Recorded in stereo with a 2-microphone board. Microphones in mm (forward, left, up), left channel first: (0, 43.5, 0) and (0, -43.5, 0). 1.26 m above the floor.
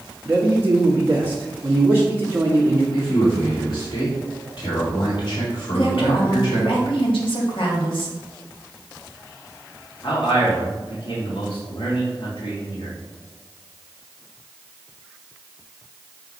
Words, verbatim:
Whatever you do will be best. When you wish me to join you in your... If you agree to escape, tear a blank check from your check. Apprehensions are groundless. How Ireland became the most learned country in Europe.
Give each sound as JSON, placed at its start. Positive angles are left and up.
{"t": 0.2, "sound": "a man speaking", "side_deg": -15, "distance_m": 1.8}
{"t": 2.9, "sound": "a man speaking", "side_deg": 60, "distance_m": 2.5}
{"t": 5.7, "sound": "a woman speaking", "side_deg": 85, "distance_m": 2.0}
{"t": 10.0, "sound": "a man speaking", "side_deg": 75, "distance_m": 2.0}